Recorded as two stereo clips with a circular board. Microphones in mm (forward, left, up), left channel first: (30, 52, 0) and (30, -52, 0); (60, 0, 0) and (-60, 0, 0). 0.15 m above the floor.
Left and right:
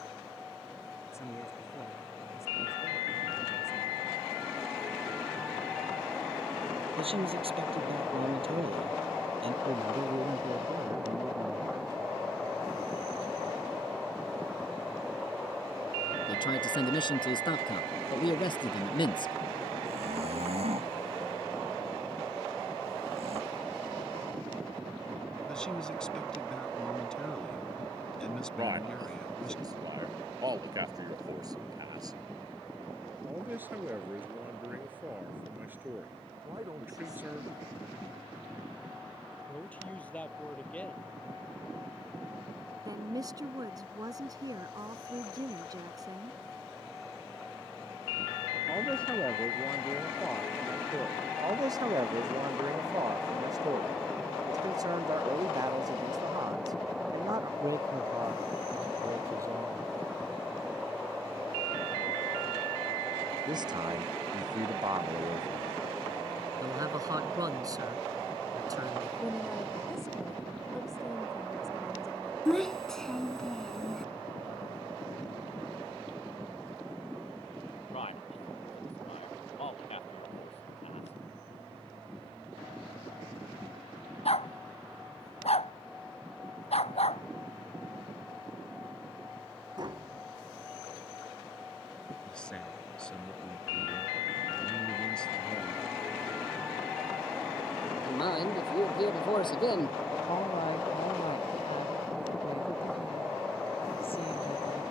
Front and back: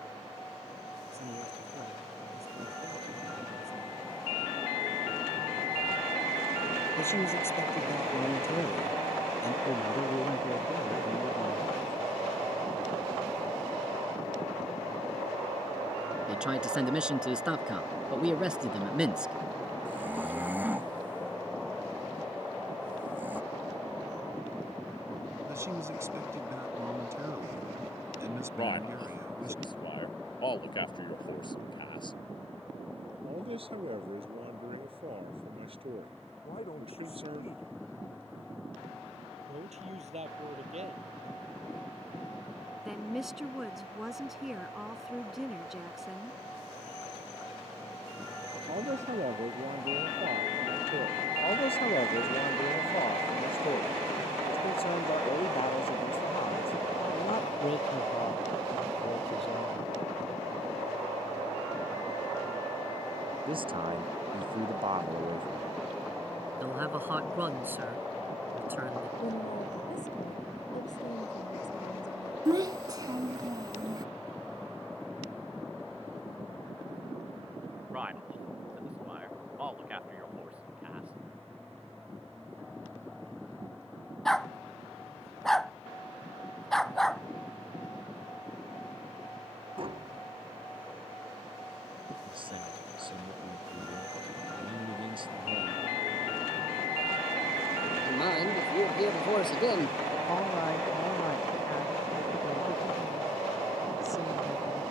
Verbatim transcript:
But she was expected back momentarily, and another room for a brother than what one had. They tried to send a mission to Stavka, but we arrested him at Minsk. But she was expected back momentarily, and Miss Bulgaria was liar. I'll look after your horse and pass. All this, however, is wandering far from my story. Why don't you, sir? Don't use that word again. Then Mister Woods wasn't here all through dinner, Jackson. All this, however, is wandering far from my story. All this, however, is wandering far from my story. It concerns our early battles against the Huns, and not break her heart, not break his own. This time, he threw the bottle over. You'll have a hot run, sir. Return me. Right. I'll look after your horse and pass. The sound somewhat repeated, leaned against the wall. Mind if you hear the horse again. All right, all right.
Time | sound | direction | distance
1.1 | a man speaking | 155° left | ?
7.0 | a man speaking | 70° right | ?
9.6 | a man speaking | 60° right | ?
16.3 | a man speaking | 100° left | ?
19.9 | snoring | 105° right | ?
25.5 | a man speaking | 165° left | ?
28.6 | a man speaking | 45° right | ?
33.2 | a man speaking | 160° right | ?
36.4 | a man speaking | 35° right | ?
39.5 | a woman speaking | 165° left | ?
42.9 | a woman speaking | 95° right | ?
48.7 | a man speaking | 170° left | ?
51.4 | a man speaking | 40° right | ?
57.6 | a man speaking | 30° right | ?
63.5 | a man speaking | 135° right | ?
66.6 | a man speaking | 115° right | ?
69.2 | a woman speaking | 5° left | ?
72.5 | a child speaking | 170° left | ?
77.9 | a man speaking | 100° left | ?
84.2 | a dog barking | 85° left | ?
89.8 | tapping | 135° right | ?
92.2 | a man speaking | 170° left | ?
98.0 | a man speaking | 50° left | ?
100.3 | a woman speaking | 65° left | ?